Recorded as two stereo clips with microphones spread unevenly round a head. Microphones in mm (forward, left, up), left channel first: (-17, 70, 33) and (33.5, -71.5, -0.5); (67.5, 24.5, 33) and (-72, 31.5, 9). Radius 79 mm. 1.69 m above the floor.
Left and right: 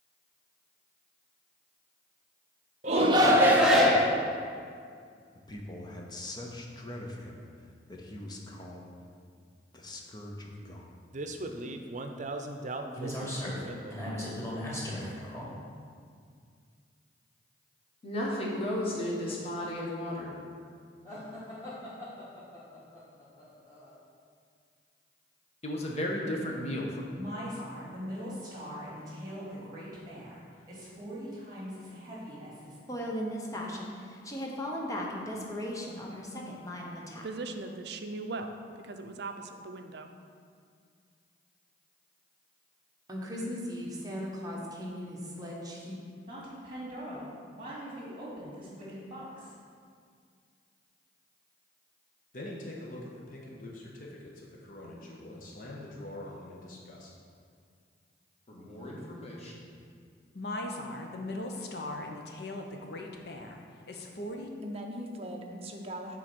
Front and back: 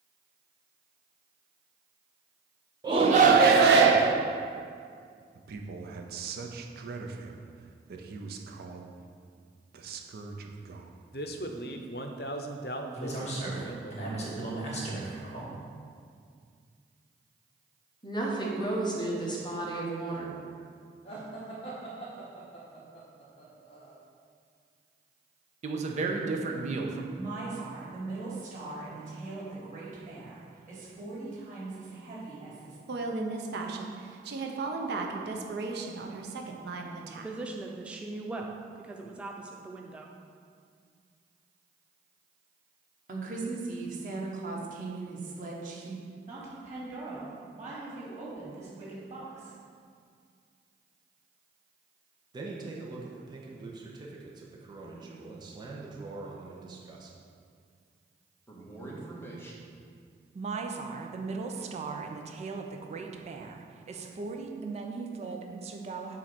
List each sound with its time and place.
2.8 s a shout: 115° right, 0.6 m; by 4.2 s 175° right, 1.0 m
5.3 s a man speaking: straight behind, 0.8 m
11.1 s a man speaking: 20° right, 0.6 m
12.9 s a man speaking: 40° left, 2 m
18.0 s a woman speaking: 55° left, 1.4 m
21.1 s laughter: 45° left, 1.3 m
25.6 s a man speaking: 140° left, 0.9 m
27.1 s a woman speaking: 140° right, 2.5 m
32.9 s a woman speaking: straight behind, 1.0 m
37.2 s a woman speaking: 95° right, 0.5 m
43.1 s a woman speaking: 140° right, 1.2 m
46.3 s a woman speaking: 130° right, 2.5 m
52.3 s a man speaking: 115° left, 1.0 m
58.5 s a man speaking: 65° left, 1.5 m
60.4 s a woman speaking: 130° left, 0.9 m
64.6 s a woman speaking: 130° right, 0.7 m